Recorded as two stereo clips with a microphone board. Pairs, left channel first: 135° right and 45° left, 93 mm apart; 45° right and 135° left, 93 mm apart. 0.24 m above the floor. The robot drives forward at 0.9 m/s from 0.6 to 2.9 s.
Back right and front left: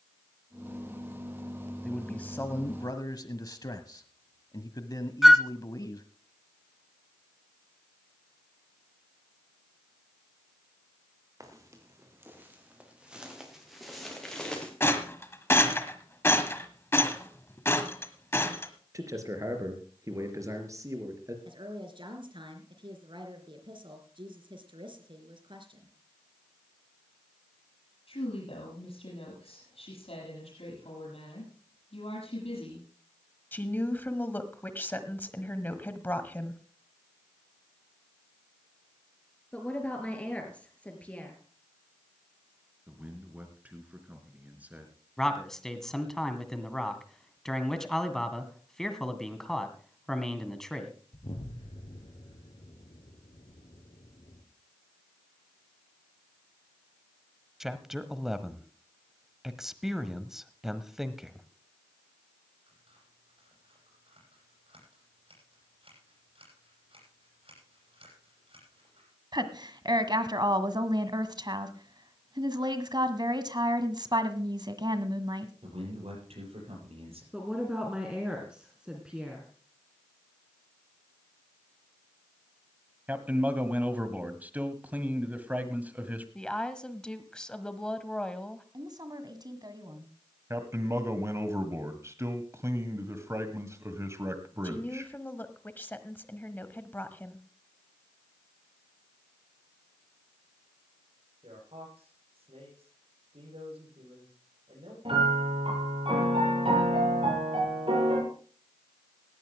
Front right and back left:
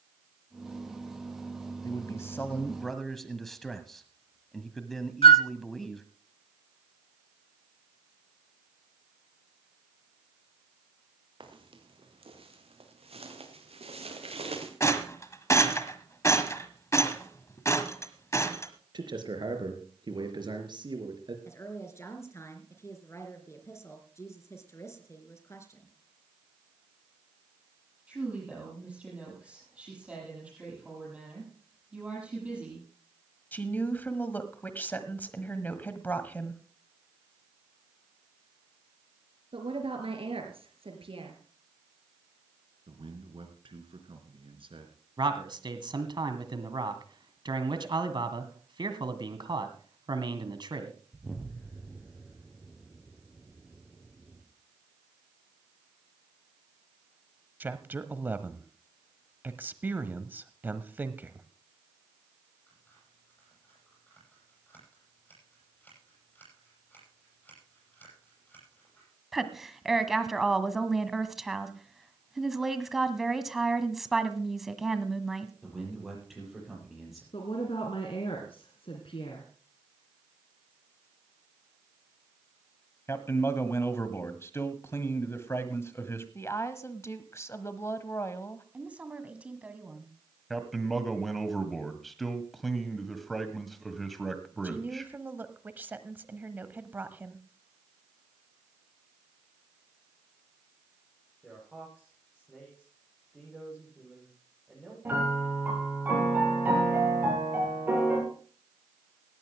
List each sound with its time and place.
1.8 s a man speaking: 50° right, 1.1 m; by 6.1 s 130° right, 1.2 m
5.2 s a flute: 45° right, 0.7 m
11.4 s footsteps: 100° left, 4 m; by 14.7 s 145° left, 5.5 m
14.8 s a rattle: 85° right, 1.4 m
18.9 s a man speaking: 100° left, 3.5 m
21.4 s a woman speaking: 15° left, 3.5 m
28.1 s a woman speaking: 150° right, 7 m
33.5 s a woman speaking: 90° right, 1.5 m
39.5 s a woman speaking: 150° left, 4.5 m
42.9 s a man speaking: 115° left, 3.5 m
45.2 s a man speaking: 140° left, 2 m
51.1 s an explosion: 135° right, 3 m
57.6 s a man speaking: 120° left, 1.0 m
62.7 s scissors: 25° left, 10 m
69.3 s a woman speaking: 50° left, 1.5 m
75.6 s a man speaking: 45° left, 8.5 m
77.3 s a woman speaking: 35° right, 2.5 m
83.1 s a man speaking: 15° right, 1.4 m
86.3 s a woman speaking: 65° right, 1.2 m
88.7 s a woman speaking: 65° left, 1.9 m
90.5 s a man speaking: 45° left, 1.6 m
94.6 s a woman speaking: straight behind, 1.1 m
101.4 s a man speaking: 45° left, 9.5 m
105.0 s a piano: 65° left, 7 m